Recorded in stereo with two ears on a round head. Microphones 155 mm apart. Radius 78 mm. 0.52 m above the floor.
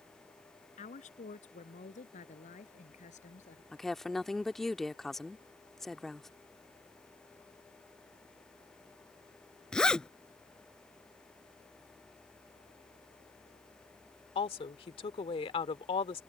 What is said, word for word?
Our sports were molded by the life and customs of... I care for nothing but you, dear cousin, said Ralph. Also, he took away out of all the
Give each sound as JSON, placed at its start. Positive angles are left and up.
{"t": 0.8, "sound": "a woman speaking", "side_deg": 45}
{"t": 3.7, "sound": "a woman speaking", "side_deg": 0}
{"t": 9.7, "sound": "a zipper", "side_deg": 5}
{"t": 14.3, "sound": "a woman speaking", "side_deg": 35}